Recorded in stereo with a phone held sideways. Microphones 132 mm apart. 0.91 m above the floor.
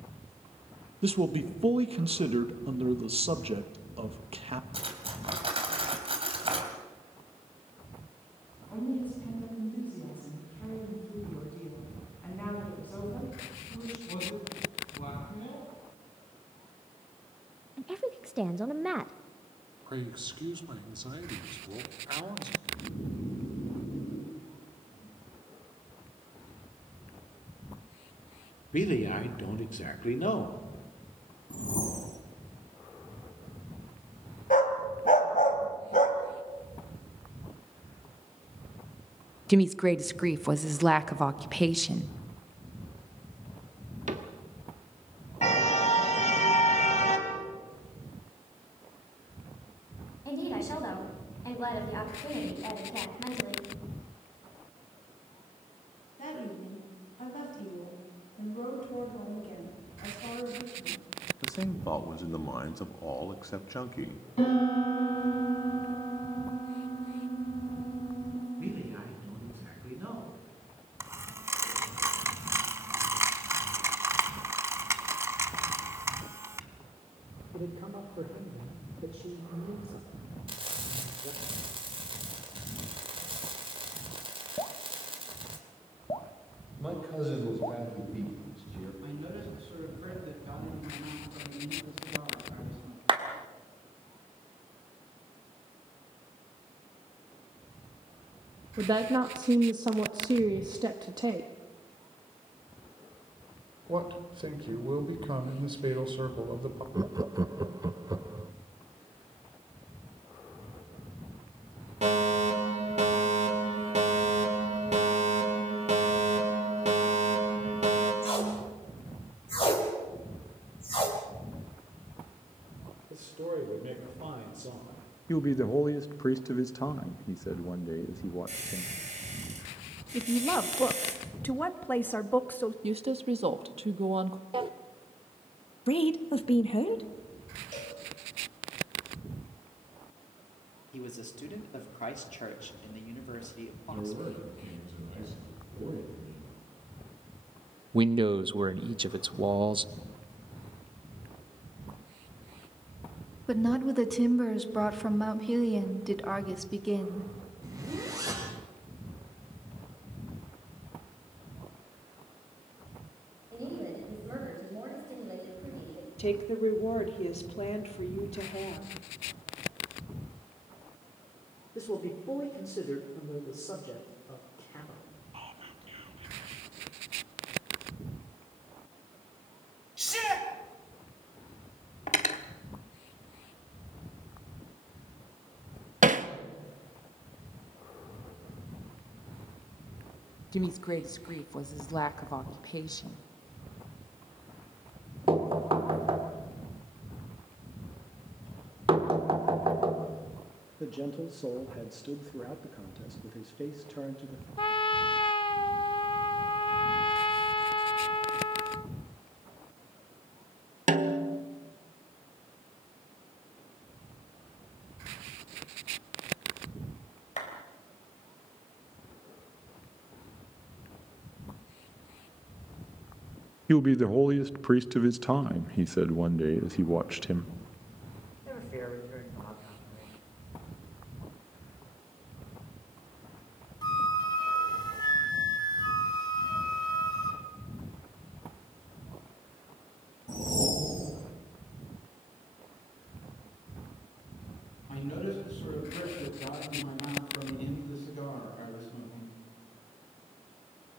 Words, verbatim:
This will be fully considered under the subject of capital. I knew this kind of enthusiasm carried him through the ordeal, and now that it was over, was it blackmail? And everything stands on a mat. Pray excuse my anxiety, Miss Wolf. Alan's... Really, I don't exactly know. Jimmy's greatest grief was his lack of occupation. Indeed, I shall know, and glad of the opportunity, added Cat mentally. That evening, I left Eagle and rode toward home again, as far as Richmond. The same thought was in the minds of all except Chunky. Really, I don't exactly know. It had come up for him that she needed something. My cousin was badly beaten this year. I noticed a sort of breath that got into my mouth from the end of the cigar I was smoking. Would that not seem a somewhat serious step to take? What, think you, will become in this fatal circle of the public? He will be the holiest priest of his time, he said one day as he watched him. If you love books, to what place are books so... Eustace resolved to go on... Afraid of being heard? He was a student of Christ Church in the University of Oxford. Windows were in each of its walls. But not with the timbers brought from Mount Pelion did Argus begin. In England, his murder to more stimulated privy. Take the reward he has planned for you to have. This will be fully considered under the subject of capital. Jimmy's greatest grief was his lack of occupation. The gentle soul had stood throughout the contest with his face turned to the front. He will be the holiest priest of his time, he said one day as he watched him. Never fear, we're very odd I noticed a sort of breath that got in my mouth from the end of the cigar I was smoking.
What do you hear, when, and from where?
1.0 s a man speaking: 50° right (ahead or behind), 1.3 m
4.7 s cutlery clinking: 45° right (ahead or behind), 3 m
8.7 s a woman speaking: 15° left (ahead or behind), 10 m
14.1 s a man speaking: 70° left (ahead or behind), 7 m
17.8 s a woman speaking: 5° right (ahead or behind), 0.5 m
19.9 s a man speaking: 35° right (ahead or behind), 2 m
22.6 s snoring: 65° left (ahead or behind), 8 m
28.7 s a man speaking: 75° left (ahead or behind), 2 m
31.5 s a whoosh: 80° left, 2.5 m
34.5 s a dog barking: 85° left, 2.5 m
39.5 s a woman speaking: centre (ahead or behind), 0.7 m
44.1 s a cupboard door: 70° right (ahead or behind), 1.7 m
45.4 s a car horn: 60° left (ahead or behind), 2.5 m
50.2 s a woman speaking: 25° left (ahead or behind), 6 m
56.2 s a woman speaking: 75° left (ahead or behind), 8 m
61.4 s a man speaking: 25° left (ahead or behind), 1.1 m
64.4 s a piano: 55° left (ahead or behind), 7.5 m
68.6 s a man speaking: 15° right (ahead or behind), 7.5 m
71.0 s a dropped coin: 20° right (ahead or behind), 0.8 m
77.5 s a man speaking: 50° right (ahead or behind), 2 m
80.5 s frying: 40° right (ahead or behind), 3 m
84.6 s dripping: 40° left (ahead or behind), 0.9 m
86.8 s a man speaking: centre (ahead or behind), 4 m
89.0 s a man speaking: 45° right (ahead or behind), 8 m
93.1 s a clap: 40° right (ahead or behind), 1.8 m
98.8 s a woman speaking: 30° right (ahead or behind), 1.1 m
103.9 s a man speaking: 40° right (ahead or behind), 3 m
106.9 s laughter: 25° right (ahead or behind), 0.7 m
112.0 s a fire alarm: 60° right (ahead or behind), 4 m
118.2 s tape being pulled: 45° left (ahead or behind), 4 m
123.1 s a man speaking: 75° right (ahead or behind), 3 m
125.3 s a man speaking: 25° left (ahead or behind), 1.0 m
128.5 s a squeak: 65° right (ahead or behind), 3.5 m
130.1 s a woman speaking: 15° left (ahead or behind), 1.3 m
132.8 s a woman speaking: 50° right (ahead or behind), 1.1 m
134.5 s a drawer: 40° right (ahead or behind), 0.9 m
135.9 s a woman speaking: 50° left (ahead or behind), 1.2 m
137.7 s a cowbell: 80° left, 3 m
140.9 s a man speaking: 70° left (ahead or behind), 2.5 m
143.9 s a man speaking: 65° right (ahead or behind), 9.5 m
147.9 s a man speaking: 40° right (ahead or behind), 0.6 m
153.5 s a woman speaking: centre (ahead or behind), 1.6 m
157.6 s a zipper: 30° right (ahead or behind), 6 m
163.5 s a woman speaking: 25° right (ahead or behind), 6 m
166.2 s a woman speaking: 55° left (ahead or behind), 2 m
171.8 s a man speaking: 25° left (ahead or behind), 2.5 m
175.3 s whispering: 50° right (ahead or behind), 1.4 m
180.0 s a shout: 5° right (ahead or behind), 5 m
182.1 s cutlery clinking: 65° left (ahead or behind), 1.2 m
186.0 s hammering: 75° right (ahead or behind), 0.9 m
190.5 s a woman speaking: 30° left (ahead or behind), 1.0 m
195.3 s knocking: 45° right (ahead or behind), 1.7 m
200.8 s a man speaking: centre (ahead or behind), 1.6 m
204.6 s a trumpet: 40° left (ahead or behind), 0.6 m
210.9 s a snare drum: 75° right (ahead or behind), 1.5 m
217.4 s a clap: 70° left (ahead or behind), 4.5 m
223.7 s a man speaking: centre (ahead or behind), 0.6 m
228.4 s a man speaking: 20° left (ahead or behind), 3.5 m
233.8 s a flute: 30° left (ahead or behind), 3 m
240.3 s a whoosh: 70° left (ahead or behind), 7.5 m
244.9 s a man speaking: 65° left (ahead or behind), 7 m